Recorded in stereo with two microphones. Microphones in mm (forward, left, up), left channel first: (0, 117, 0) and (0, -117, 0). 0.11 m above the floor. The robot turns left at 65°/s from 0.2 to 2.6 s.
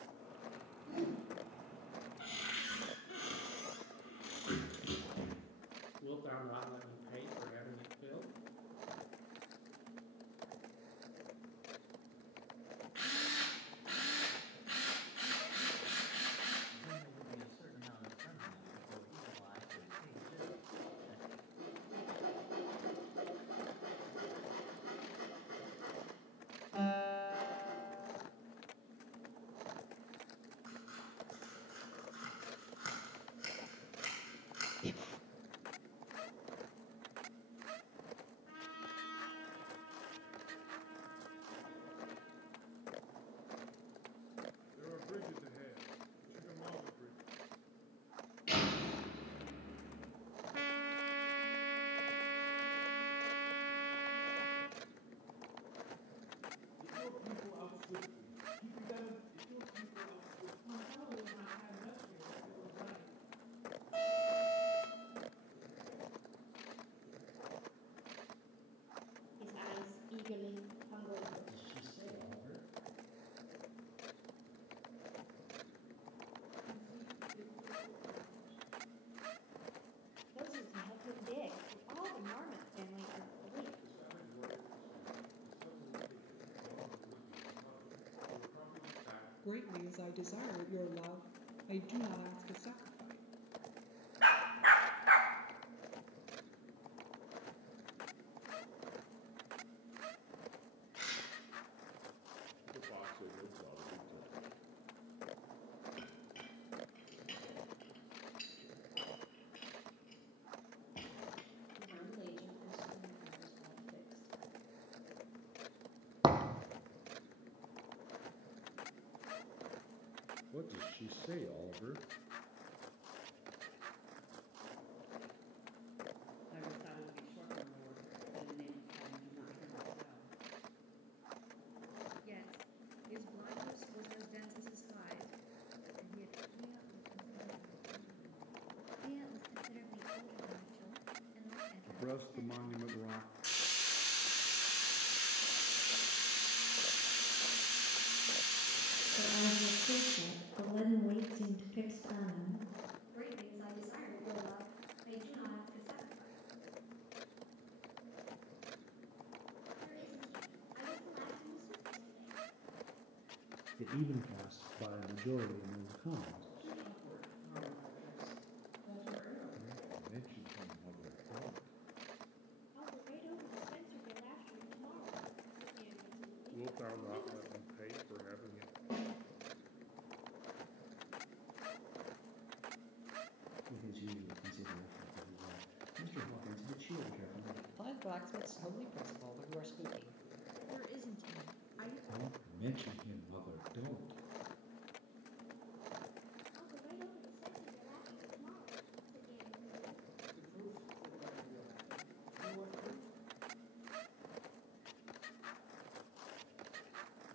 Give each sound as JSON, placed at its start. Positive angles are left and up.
{"t": 0.9, "sound": "a whoosh", "side_deg": -45, "distance_m": 6.0}
{"t": 2.2, "sound": "a cupboard door", "side_deg": 55, "distance_m": 1.8}
{"t": 6.0, "sound": "a man speaking", "side_deg": 60, "distance_m": 2.5}
{"t": 12.9, "sound": "a drill", "side_deg": 65, "distance_m": 5.5}
{"t": 16.7, "sound": "a man speaking", "side_deg": 10, "distance_m": 5.0}
{"t": 20.1, "sound": "sawing", "side_deg": -70, "distance_m": 3.5}
{"t": 26.8, "sound": "a guitar", "side_deg": -5, "distance_m": 9.0}
{"t": 30.7, "sound": "scissors", "side_deg": 60, "distance_m": 5.5}
{"t": 34.8, "sound": "breathing", "side_deg": 0, "distance_m": 0.8}
{"t": 38.5, "sound": "a trumpet", "side_deg": 70, "distance_m": 3.5}
{"t": 44.8, "sound": "a man speaking", "side_deg": 10, "distance_m": 1.6}
{"t": 48.5, "sound": "a door slam", "side_deg": 40, "distance_m": 10.0}
{"t": 50.5, "sound": "a trumpet", "side_deg": -55, "distance_m": 0.5}
{"t": 56.8, "sound": "a man speaking", "side_deg": 10, "distance_m": 3.0}
{"t": 59.3, "sound": "a man speaking", "side_deg": -50, "distance_m": 3.0}
{"t": 60.6, "sound": "a woman speaking", "side_deg": -10, "distance_m": 8.5}
{"t": 63.9, "sound": "an alarm", "side_deg": 25, "distance_m": 7.0}
{"t": 69.4, "sound": "a woman speaking", "side_deg": -25, "distance_m": 3.0}
{"t": 71.3, "sound": "a man speaking", "side_deg": -60, "distance_m": 5.0}
{"t": 76.7, "sound": "a woman speaking", "side_deg": -10, "distance_m": 9.5}
{"t": 80.3, "sound": "a woman speaking", "side_deg": -5, "distance_m": 3.5}
{"t": 83.8, "sound": "a man speaking", "side_deg": 55, "distance_m": 5.0}
{"t": 89.4, "sound": "a woman speaking", "side_deg": 25, "distance_m": 1.5}
{"t": 94.2, "sound": "a dog barking", "side_deg": -55, "distance_m": 1.9}
{"t": 101.0, "sound": "crumpling", "side_deg": 50, "distance_m": 8.0}
{"t": 102.7, "sound": "a man speaking", "side_deg": -20, "distance_m": 2.0}
{"t": 106.0, "sound": "a clink", "side_deg": 35, "distance_m": 1.6}
{"t": 111.8, "sound": "a woman speaking", "side_deg": 20, "distance_m": 4.0}
{"t": 116.2, "sound": "a thud", "side_deg": -20, "distance_m": 0.8}
{"t": 120.5, "sound": "a man speaking", "side_deg": -10, "distance_m": 1.1}
{"t": 126.5, "sound": "a woman speaking", "side_deg": 0, "distance_m": 2.0}
{"t": 132.2, "sound": "a woman speaking", "side_deg": -40, "distance_m": 1.8}
{"t": 136.4, "sound": "a woman speaking", "side_deg": 35, "distance_m": 5.0}
{"t": 139.0, "sound": "a woman speaking", "side_deg": 0, "distance_m": 2.5}
{"t": 141.9, "sound": "a man speaking", "side_deg": 10, "distance_m": 1.2}
{"t": 143.4, "sound": "frying", "side_deg": 75, "distance_m": 3.0}
{"t": 149.2, "sound": "a woman speaking", "side_deg": 30, "distance_m": 2.5}
{"t": 153.1, "sound": "a woman speaking", "side_deg": 45, "distance_m": 7.0}
{"t": 159.8, "sound": "a woman speaking", "side_deg": -50, "distance_m": 5.0}
{"t": 163.8, "sound": "a man speaking", "side_deg": -30, "distance_m": 1.4}
{"t": 166.6, "sound": "a woman speaking", "side_deg": 55, "distance_m": 6.5}
{"t": 169.6, "sound": "a man speaking", "side_deg": -10, "distance_m": 1.7}
{"t": 172.8, "sound": "a woman speaking", "side_deg": 35, "distance_m": 2.5}
{"t": 176.5, "sound": "a man speaking", "side_deg": -10, "distance_m": 1.3}
{"t": 178.9, "sound": "a snare drum", "side_deg": 15, "distance_m": 9.5}
{"t": 183.7, "sound": "a man speaking", "side_deg": -55, "distance_m": 2.0}
{"t": 187.7, "sound": "a man speaking", "side_deg": 5, "distance_m": 2.0}
{"t": 190.7, "sound": "a woman speaking", "side_deg": 20, "distance_m": 1.1}
{"t": 192.1, "sound": "a man speaking", "side_deg": -60, "distance_m": 2.5}
{"t": 196.6, "sound": "a woman speaking", "side_deg": 10, "distance_m": 3.0}
{"t": 200.3, "sound": "a man speaking", "side_deg": -25, "distance_m": 4.5}